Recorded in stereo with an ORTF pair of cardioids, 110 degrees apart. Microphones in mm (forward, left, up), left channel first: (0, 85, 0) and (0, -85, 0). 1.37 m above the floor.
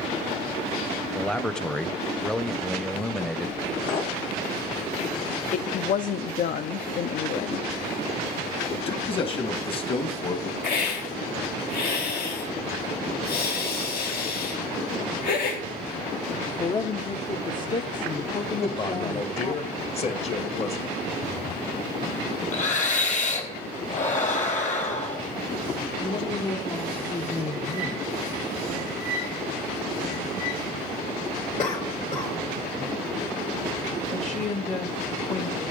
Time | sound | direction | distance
1.1 | a man speaking | 5° left | 0.8 m
3.9 | a clink | 60° left | 3 m
5.5 | a woman speaking | 55° left | 0.5 m
8.7 | a man speaking | 35° left | 1.9 m
10.6 | a hiss | 65° left | 2 m
16.6 | a woman speaking | 30° left | 0.6 m
18.6 | a man speaking | 40° left | 1.8 m
21.2 | breathing | 50° left | 3.5 m
26.0 | a woman speaking | 30° left | 3.5 m
31.6 | a cough | 50° left | 3.5 m
34.1 | a woman speaking | 45° left | 2 m